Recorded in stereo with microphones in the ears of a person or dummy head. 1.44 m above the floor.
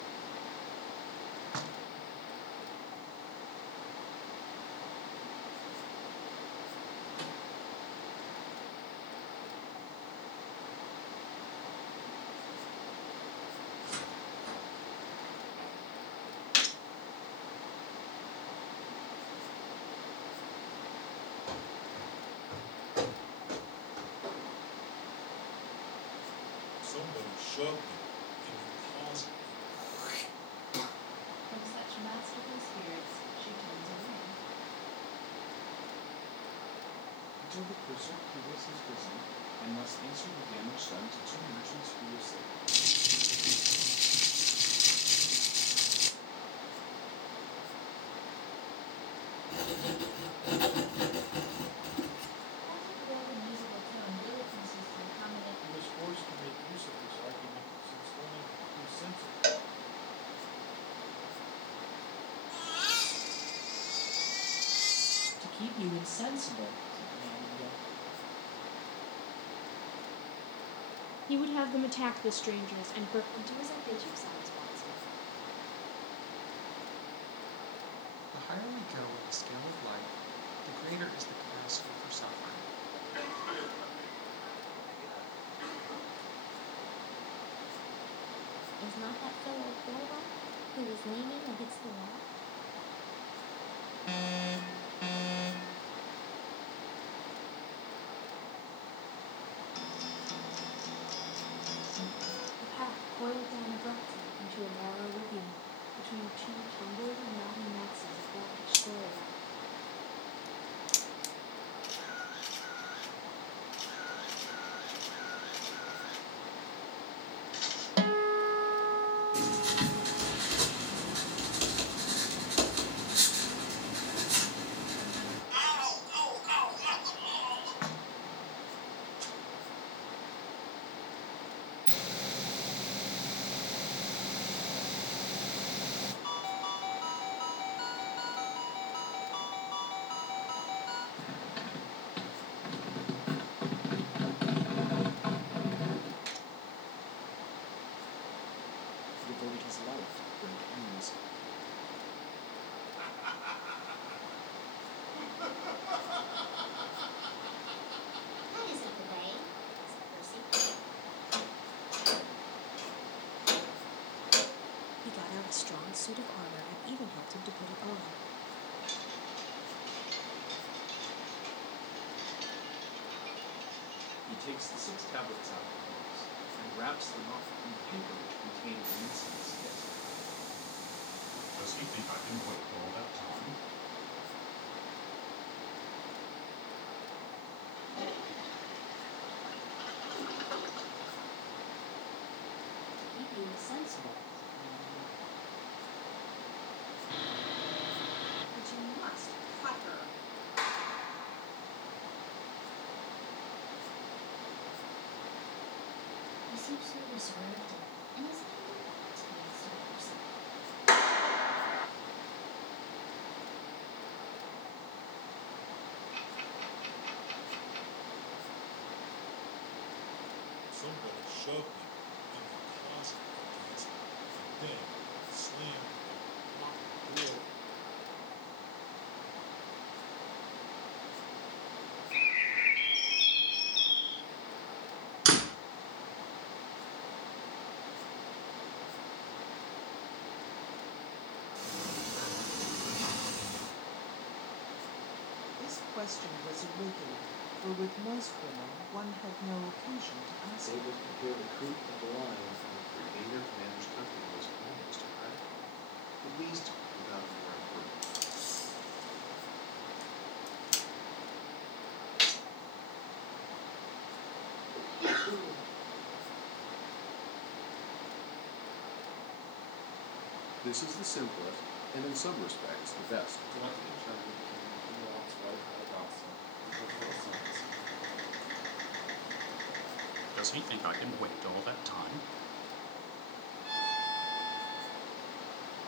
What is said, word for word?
Somebody shoved it in your closet. From such masterful spirits, she turns away. Until the purser clears his prison and must answer the damage done to two merchants who were saved. Keep you insensible, said Amanda. He would have them attack the strangers and burn them to his ambitious responsible. The higher we go in the scale of life, the greater is the capacity for suffering. Is not that fellow Corvo, who is leaning against the wall? Coiled down abruptly into a narrow ravine between two tumbled and knotty masses of blackish soil. Devoted his life to break enemies. That isn't the way, said Percy. He got out a strong suit of armor and even helped him to put it on. He takes the six tablets out of the box and wraps them up in paper which contains an incense kit. Does he think I've been awake all that time? To keep you insensible. But you must cut her. He seems so reserved and is even not to be so person. Somebody shoved me in the closet like this, and then slammed and locked the door. Question was irregular, for with most women one had no occasion to ask. They would compare the croup of the lion from the remainder commander's company was almost impractical, at least without more important. This is the simplest, and in some respects, the best. Does he think I can wait all that time?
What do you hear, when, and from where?
1.5 s knocking: 75° right (ahead or behind), 0.6 m
7.2 s a microwave: 50° right (ahead or behind), 1.6 m
13.8 s a cupboard door: 45° right (ahead or behind), 1.9 m
16.5 s a gunshot: 85° left, 1.4 m
21.5 s running footsteps: 45° right (ahead or behind), 3 m; by 24.1 s 35° right (ahead or behind), 4.5 m
24.2 s dishes clattering: 25° right (ahead or behind), 2 m
26.8 s a man speaking: 65° left (ahead or behind), 3 m
29.7 s throat clearing: 65° left (ahead or behind), 2.5 m
31.5 s a woman speaking: 40° right (ahead or behind), 1.5 m
37.4 s a man speaking: 5° left (ahead or behind), 1.5 m
42.7 s crumpling: 40° left (ahead or behind), 0.7 m
49.5 s writing: 50° left (ahead or behind), 1.7 m
52.7 s a woman speaking: 70° right (ahead or behind), 1.1 m
55.6 s a man speaking: 10° left (ahead or behind), 1.7 m
59.4 s a cowbell: 50° right (ahead or behind), 0.7 m
62.5 s a baby crying: 75° left (ahead or behind), 3.5 m
65.4 s a man speaking: 30° left (ahead or behind), 1.8 m
71.3 s a woman speaking: 75° left (ahead or behind), 0.7 m
73.3 s a woman speaking: 75° left (ahead or behind), 1.4 m
78.3 s a man speaking: 70° right (ahead or behind), 0.9 m
82.9 s a cough: 60° left (ahead or behind), 3 m
88.8 s a woman speaking: 20° left (ahead or behind), 0.8 m
94.1 s an alarm: 10° left (ahead or behind), 1.3 m
99.8 s a guitar: 75° left (ahead or behind), 1.2 m
102.6 s a woman speaking: 10° left (ahead or behind), 1.5 m
108.7 s a crack: 75° left (ahead or behind), 0.9 m
111.8 s a camera shutter: 60° left (ahead or behind), 2 m
118.0 s a guitar: 60° right (ahead or behind), 0.8 m
119.3 s writing: 30° right (ahead or behind), 2.5 m
125.5 s a shout: 50° right (ahead or behind), 4.5 m
127.8 s knocking: 55° left (ahead or behind), 1.1 m
129.2 s crumpling: 75° right (ahead or behind), 1.4 m
131.9 s a hiss: 5° right (ahead or behind), 0.6 m
136.2 s a ringtone: 25° left (ahead or behind), 1.0 m
141.2 s cutlery clinking: 10° left (ahead or behind), 1.1 m
146.2 s a gunshot: 55° right (ahead or behind), 0.6 m
149.2 s a man speaking: 35° left (ahead or behind), 1.2 m
153.0 s laughter: 65° right (ahead or behind), 4 m
158.5 s a woman speaking: 55° right (ahead or behind), 3.5 m
160.5 s a rattle: 70° left (ahead or behind), 2.5 m
165.1 s a woman speaking: 55° left (ahead or behind), 0.8 m
168.8 s a chime: 35° right (ahead or behind), 1.0 m
174.3 s a man speaking: 15° left (ahead or behind), 2 m
178.8 s a hiss: 70° right (ahead or behind), 4 m
181.6 s a man speaking: 25° right (ahead or behind), 3.5 m
187.8 s a toilet flushing: 70° left (ahead or behind), 2.5 m
193.0 s a man speaking: 65° left (ahead or behind), 1.1 m
197.1 s sawing: 45° left (ahead or behind), 0.6 m
198.6 s a woman speaking: 85° left, 2.5 m
200.6 s a clap: 75° left (ahead or behind), 3.5 m
206.5 s a woman speaking: 25° right (ahead or behind), 2.5 m
210.9 s a clap: 55° left (ahead or behind), 1.6 m
216.1 s ticking: 30° right (ahead or behind), 0.9 m
220.7 s a man speaking: 70° right (ahead or behind), 1.4 m
227.2 s a gunshot: 90° left, 4 m
232.1 s a bird: 80° left, 0.6 m
235.2 s a door slam: 55° right (ahead or behind), 0.5 m
241.6 s a sliding door: 50° right (ahead or behind), 4 m
245.6 s a woman speaking: 15° right (ahead or behind), 1.1 m
250.7 s a man speaking: 30° left (ahead or behind), 2.5 m
252.9 s a man speaking: 85° left, 3.5 m
258.0 s tape being pulled: 85° left, 2 m
262.2 s a gunshot: centre (ahead or behind), 2.0 m
264.8 s a sneeze: 25° right (ahead or behind), 3.5 m
270.6 s a man speaking: 45° left (ahead or behind), 1.4 m
273.5 s a man speaking: 35° right (ahead or behind), 2.5 m
276.6 s typing on a keyboard: 55° right (ahead or behind), 4 m
280.4 s a man speaking: 70° right (ahead or behind), 0.7 m
283.6 s a violin: 5° right (ahead or behind), 2.0 m